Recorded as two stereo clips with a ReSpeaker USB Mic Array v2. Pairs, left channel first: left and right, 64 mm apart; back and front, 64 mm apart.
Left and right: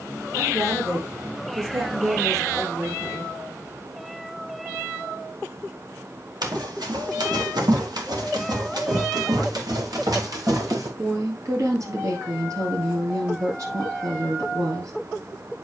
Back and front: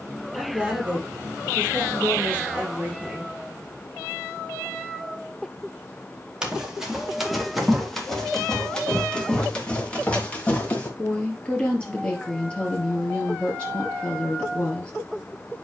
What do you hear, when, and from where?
0.3 s a woman speaking: 65° right, 4 m
6.4 s running footsteps: 80° right, 3 m; by 10.9 s 115° right, 4 m
11.0 s a woman speaking: 110° right, 2.5 m